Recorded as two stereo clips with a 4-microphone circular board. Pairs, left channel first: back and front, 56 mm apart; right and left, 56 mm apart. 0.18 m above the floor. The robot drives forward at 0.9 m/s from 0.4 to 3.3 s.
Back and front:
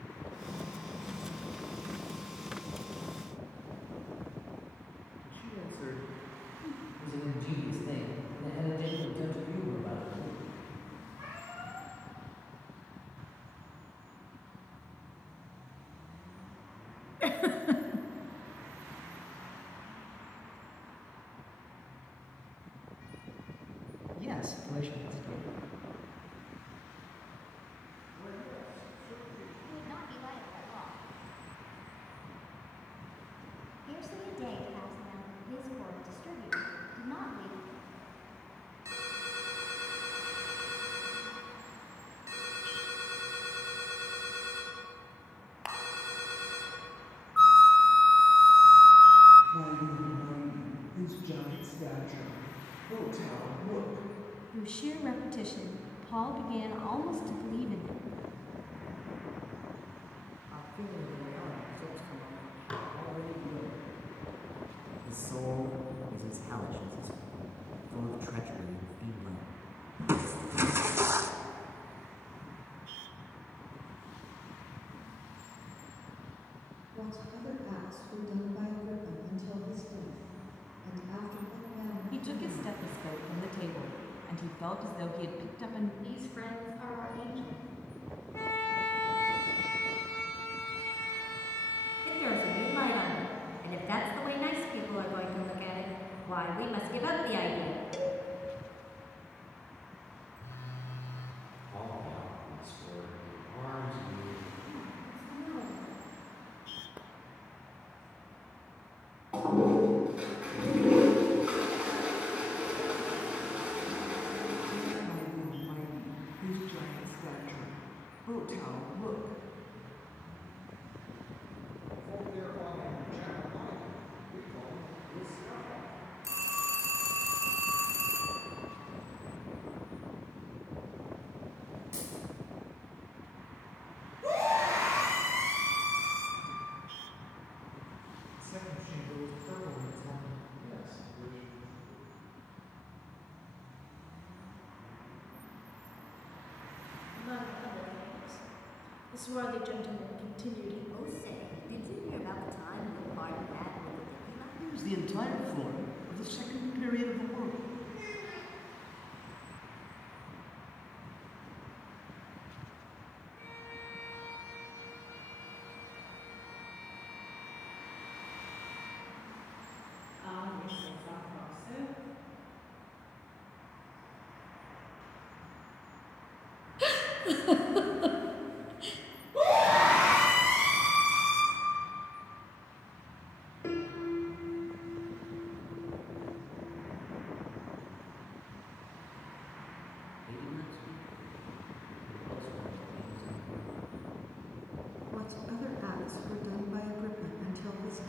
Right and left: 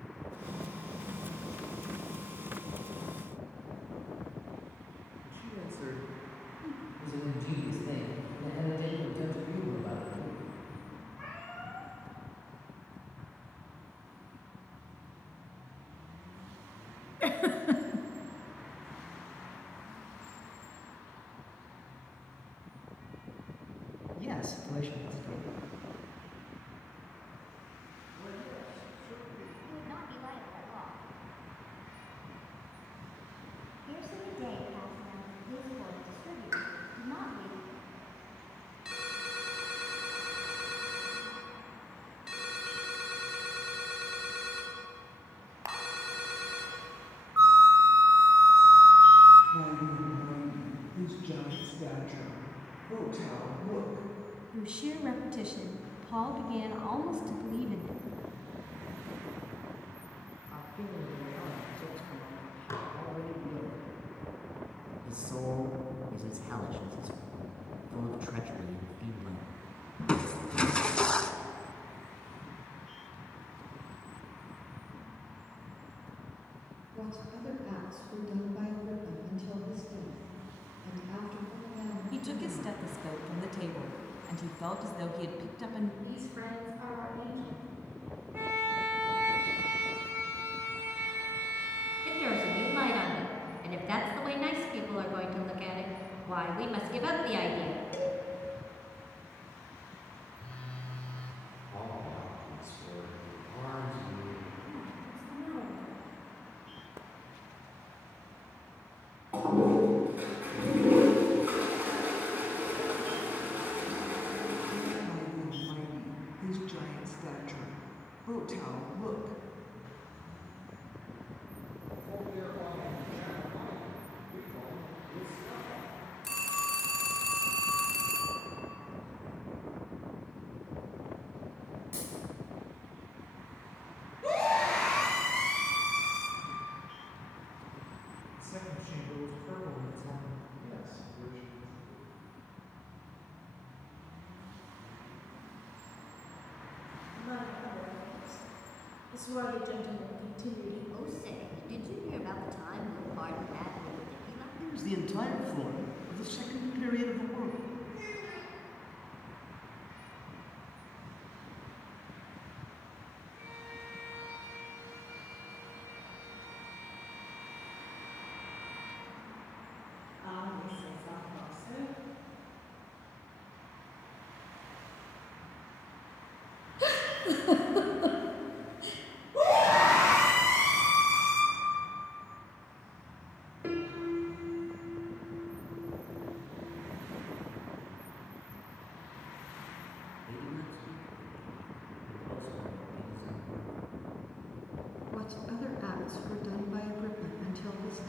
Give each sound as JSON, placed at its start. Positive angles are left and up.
{"t": 5.2, "sound": "a man speaking", "azimuth_deg": 130, "distance_m": 2.0}
{"t": 7.0, "sound": "a man speaking", "azimuth_deg": -125, "distance_m": 5.0}
{"t": 11.2, "sound": "a cat meowing", "azimuth_deg": -5, "distance_m": 4.0}
{"t": 17.2, "sound": "a giggle", "azimuth_deg": -135, "distance_m": 0.5}
{"t": 24.2, "sound": "a man speaking", "azimuth_deg": -45, "distance_m": 1.3}
{"t": 28.1, "sound": "a man speaking", "azimuth_deg": -165, "distance_m": 2.0}
{"t": 29.7, "sound": "a woman speaking", "azimuth_deg": 110, "distance_m": 1.4}
{"t": 33.9, "sound": "a woman speaking", "azimuth_deg": 90, "distance_m": 1.3}
{"t": 36.5, "sound": "a pop", "azimuth_deg": 105, "distance_m": 1.6}
{"t": 38.9, "sound": "a ringtone", "azimuth_deg": 15, "distance_m": 2.5}
{"t": 45.6, "sound": "a camera shutter", "azimuth_deg": 85, "distance_m": 1.1}
{"t": 47.4, "sound": "a flute", "azimuth_deg": 95, "distance_m": 0.5}
{"t": 49.5, "sound": "a woman speaking", "azimuth_deg": -150, "distance_m": 4.0}
{"t": 54.5, "sound": "a woman speaking", "azimuth_deg": 135, "distance_m": 1.0}
{"t": 60.5, "sound": "a man speaking", "azimuth_deg": -30, "distance_m": 1.5}
{"t": 62.7, "sound": "dishes clattering", "azimuth_deg": -110, "distance_m": 1.6}
{"t": 65.0, "sound": "a man speaking", "azimuth_deg": 30, "distance_m": 1.5}
{"t": 70.0, "sound": "crushing", "azimuth_deg": -20, "distance_m": 0.6}
{"t": 76.9, "sound": "a woman speaking", "azimuth_deg": 20, "distance_m": 3.5}
{"t": 82.1, "sound": "a woman speaking", "azimuth_deg": 175, "distance_m": 1.0}
{"t": 86.0, "sound": "a woman speaking", "azimuth_deg": 110, "distance_m": 3.0}
{"t": 88.3, "sound": "a violin", "azimuth_deg": 145, "distance_m": 2.5}
{"t": 92.0, "sound": "a woman speaking", "azimuth_deg": 160, "distance_m": 1.9}
{"t": 97.9, "sound": "a cowbell", "azimuth_deg": -75, "distance_m": 1.1}
{"t": 100.4, "sound": "a phone buzzing", "azimuth_deg": -150, "distance_m": 1.2}
{"t": 101.7, "sound": "a man speaking", "azimuth_deg": -120, "distance_m": 5.0}
{"t": 104.7, "sound": "a woman speaking", "azimuth_deg": -170, "distance_m": 4.5}
{"t": 107.0, "sound": "a splash", "azimuth_deg": 60, "distance_m": 0.5}
{"t": 109.3, "sound": "a toilet flushing", "azimuth_deg": 55, "distance_m": 1.9}
{"t": 115.0, "sound": "a woman speaking", "azimuth_deg": -150, "distance_m": 1.7}
{"t": 122.0, "sound": "a man speaking", "azimuth_deg": 40, "distance_m": 4.5}
{"t": 126.2, "sound": "a phone ringing", "azimuth_deg": -10, "distance_m": 1.7}
{"t": 131.9, "sound": "a dropped coin", "azimuth_deg": 40, "distance_m": 5.5}
{"t": 134.2, "sound": "a scream", "azimuth_deg": -15, "distance_m": 4.0}
{"t": 138.4, "sound": "a man speaking", "azimuth_deg": -40, "distance_m": 3.5}
{"t": 140.5, "sound": "a man speaking", "azimuth_deg": 70, "distance_m": 5.0}
{"t": 147.2, "sound": "a woman speaking", "azimuth_deg": -90, "distance_m": 2.5}
{"t": 150.9, "sound": "a woman speaking", "azimuth_deg": 155, "distance_m": 1.6}
{"t": 154.6, "sound": "a man speaking", "azimuth_deg": -135, "distance_m": 1.5}
{"t": 157.9, "sound": "a child speaking", "azimuth_deg": 55, "distance_m": 5.0}
{"t": 163.4, "sound": "a violin", "azimuth_deg": 140, "distance_m": 2.5}
{"t": 170.2, "sound": "a woman speaking", "azimuth_deg": -70, "distance_m": 4.0}
{"t": 176.8, "sound": "a giggle", "azimuth_deg": -85, "distance_m": 1.3}
{"t": 179.3, "sound": "a scream", "azimuth_deg": -75, "distance_m": 3.0}
{"t": 183.6, "sound": "a piano", "azimuth_deg": 145, "distance_m": 1.2}
{"t": 190.3, "sound": "a man speaking", "azimuth_deg": -125, "distance_m": 1.9}
{"t": 195.1, "sound": "a woman speaking", "azimuth_deg": -30, "distance_m": 1.7}